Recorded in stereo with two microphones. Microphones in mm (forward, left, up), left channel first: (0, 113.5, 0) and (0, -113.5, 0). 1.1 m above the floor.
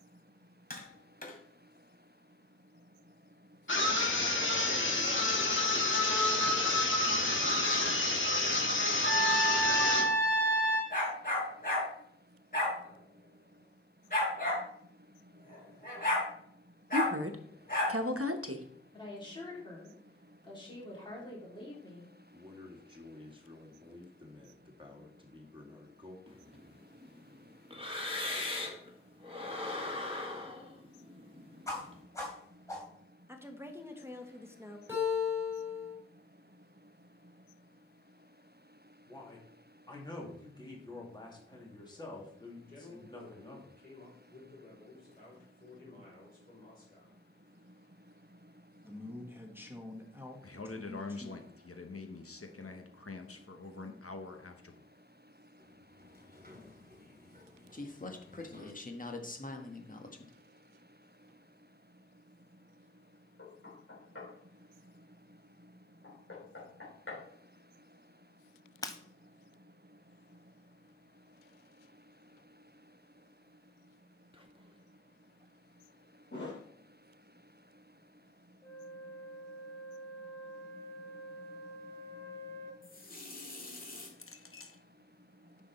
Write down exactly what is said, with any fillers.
Cavalcanti. But I assured her that she would hardly believe me. I wonder if Julius really believed the myth about it to be Bernard Goldman. After breaking a trail through the snow. Why, I know you gave your last penny yourself, though you said nothing of it. Came up with the rebels about forty miles from Moscow. The moon had shone out. I held it at arm's length, yet it made me sick, and I had cramps for over an hour afterward. She flushed prettily as she nodded smiling acknowledgement.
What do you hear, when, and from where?
0.7 s tapping: 40° left (ahead or behind), 1.9 m
3.7 s a scream: 60° left (ahead or behind), 2.5 m
9.0 s a trumpet: 45° left (ahead or behind), 4 m
10.9 s a dog barking: 40° left (ahead or behind), 5.5 m
16.9 s a woman speaking: 75° right (ahead or behind), 1.1 m
18.9 s a woman speaking: 20° left (ahead or behind), 3.5 m
22.3 s a man speaking: 20° right (ahead or behind), 2.0 m
26.3 s breathing: 25° right (ahead or behind), 1.7 m
31.7 s a whoosh: 15° left (ahead or behind), 3 m
33.3 s a woman speaking: 10° right (ahead or behind), 1.3 m
34.9 s a guitar: 10° right (ahead or behind), 4.5 m
39.1 s a man speaking: 20° left (ahead or behind), 2.5 m
42.7 s a man speaking: 40° left (ahead or behind), 5.5 m
48.8 s a man speaking: 10° right (ahead or behind), 1.5 m
50.4 s a man speaking: 80° left, 1.1 m
55.6 s a sliding door: 40° right (ahead or behind), 2 m
57.7 s a man speaking: 35° left (ahead or behind), 1.3 m
63.4 s knocking: 65° left (ahead or behind), 3 m
68.8 s breaking glass: 15° left (ahead or behind), 0.9 m
74.3 s whispering: 25° right (ahead or behind), 0.6 m
76.3 s a thud: 50° left (ahead or behind), 4.5 m
78.6 s a flute: 10° left (ahead or behind), 1.3 m
82.8 s a running tap: 40° left (ahead or behind), 1.9 m
84.2 s a clink: 70° left (ahead or behind), 0.8 m